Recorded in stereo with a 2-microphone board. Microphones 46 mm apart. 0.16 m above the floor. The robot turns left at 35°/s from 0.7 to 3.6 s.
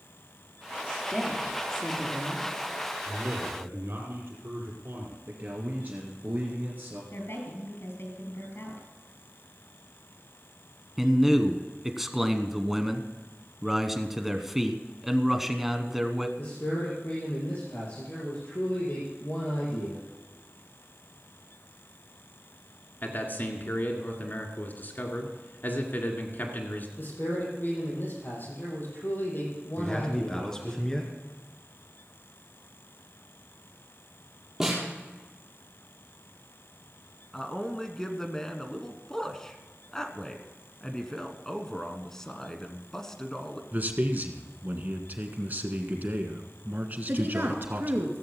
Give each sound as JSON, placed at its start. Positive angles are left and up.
{"t": 0.9, "sound": "a woman speaking", "side_deg": -20, "distance_m": 4.0}
{"t": 3.0, "sound": "a man speaking", "side_deg": -40, "distance_m": 4.0}
{"t": 5.3, "sound": "a man speaking", "side_deg": -40, "distance_m": 2.0}
{"t": 7.1, "sound": "a woman speaking", "side_deg": 60, "distance_m": 3.0}
{"t": 11.0, "sound": "a man speaking", "side_deg": -5, "distance_m": 1.1}
{"t": 16.4, "sound": "a man speaking", "side_deg": 50, "distance_m": 4.0}
{"t": 23.0, "sound": "a man speaking", "side_deg": 45, "distance_m": 2.0}
{"t": 27.0, "sound": "a man speaking", "side_deg": 50, "distance_m": 6.0}
{"t": 29.8, "sound": "a man speaking", "side_deg": 10, "distance_m": 2.5}
{"t": 34.6, "sound": "a snare drum", "side_deg": -10, "distance_m": 4.5}
{"t": 37.3, "sound": "a man speaking", "side_deg": 10, "distance_m": 1.4}
{"t": 43.7, "sound": "a man speaking", "side_deg": -40, "distance_m": 1.4}
{"t": 47.1, "sound": "a woman speaking", "side_deg": -55, "distance_m": 2.0}